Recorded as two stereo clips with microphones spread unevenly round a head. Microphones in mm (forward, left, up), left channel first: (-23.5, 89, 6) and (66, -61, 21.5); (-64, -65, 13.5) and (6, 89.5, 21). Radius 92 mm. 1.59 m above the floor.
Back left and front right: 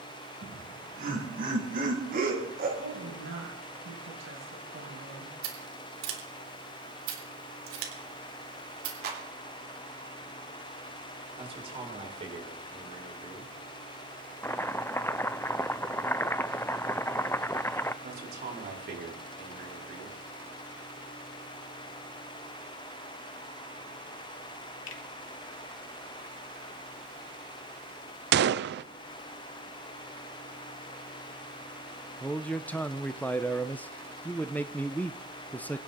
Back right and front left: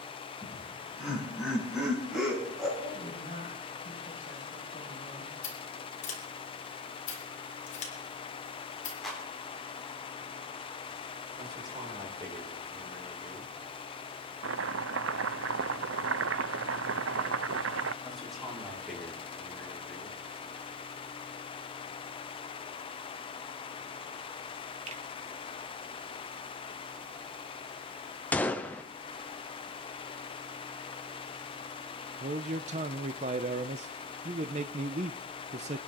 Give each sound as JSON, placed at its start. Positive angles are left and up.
{"t": 0.4, "sound": "laughter", "azimuth_deg": -20, "distance_m": 9.0}
{"t": 2.8, "sound": "a woman speaking", "azimuth_deg": -60, "distance_m": 7.5}
{"t": 5.4, "sound": "scissors", "azimuth_deg": -60, "distance_m": 3.5}
{"t": 9.0, "sound": "a clap", "azimuth_deg": -25, "distance_m": 4.0}
{"t": 11.4, "sound": "a man speaking", "azimuth_deg": 0, "distance_m": 6.0}
{"t": 14.4, "sound": "chopping", "azimuth_deg": 45, "distance_m": 0.5}
{"t": 18.0, "sound": "a man speaking", "azimuth_deg": -25, "distance_m": 5.0}
{"t": 24.9, "sound": "a finger snap", "azimuth_deg": 110, "distance_m": 2.0}
{"t": 28.3, "sound": "a gunshot", "azimuth_deg": -35, "distance_m": 0.8}
{"t": 32.2, "sound": "a man speaking", "azimuth_deg": 40, "distance_m": 0.6}